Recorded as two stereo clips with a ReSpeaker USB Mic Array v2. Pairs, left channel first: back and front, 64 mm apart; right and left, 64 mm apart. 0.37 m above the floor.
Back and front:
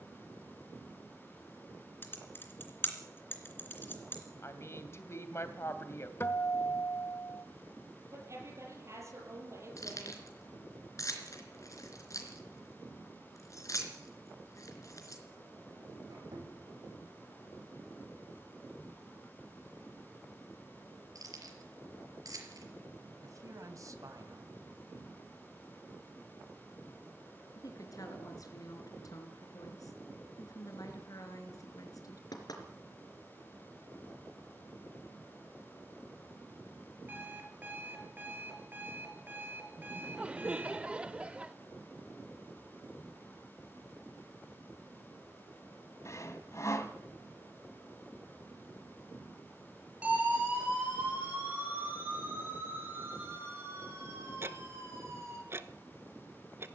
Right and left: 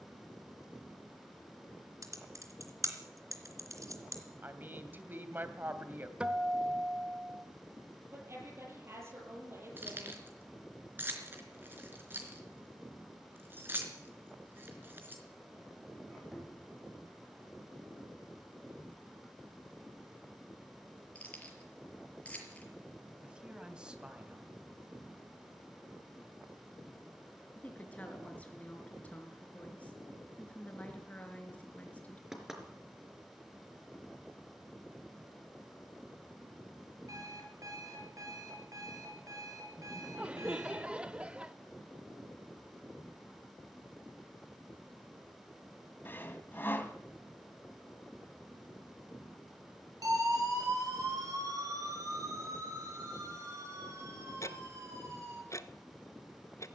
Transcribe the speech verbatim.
I mean, you leave my property up. But everybody has their own way of living. Here I'm spying. You could tell it was from the altered tone of her voice, and from the light of her eyes and Winston.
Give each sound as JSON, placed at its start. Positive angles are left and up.
{"t": 2.0, "sound": "typing on a keyboard", "azimuth_deg": 125, "distance_m": 2.5}
{"t": 4.4, "sound": "a woman speaking", "azimuth_deg": 145, "distance_m": 2.5}
{"t": 6.2, "sound": "a guitar", "azimuth_deg": 160, "distance_m": 1.2}
{"t": 8.1, "sound": "a woman speaking", "azimuth_deg": 40, "distance_m": 8.5}
{"t": 9.8, "sound": "keys jangling", "azimuth_deg": 145, "distance_m": 4.0}
{"t": 16.0, "sound": "a squeak", "azimuth_deg": 10, "distance_m": 6.0}
{"t": 21.1, "sound": "keys jangling", "azimuth_deg": -20, "distance_m": 5.0}
{"t": 23.2, "sound": "a man speaking", "azimuth_deg": 15, "distance_m": 2.5}
{"t": 27.6, "sound": "a woman speaking", "azimuth_deg": -155, "distance_m": 4.5}
{"t": 32.3, "sound": "knocking", "azimuth_deg": 175, "distance_m": 3.5}
{"t": 37.1, "sound": "an alarm clock", "azimuth_deg": 60, "distance_m": 5.0}
{"t": 39.8, "sound": "laughter", "azimuth_deg": 45, "distance_m": 0.9}
{"t": 46.0, "sound": "sawing", "azimuth_deg": -145, "distance_m": 2.0}
{"t": 50.0, "sound": "a siren", "azimuth_deg": 70, "distance_m": 8.0}
{"t": 54.4, "sound": "ticking", "azimuth_deg": -50, "distance_m": 1.0}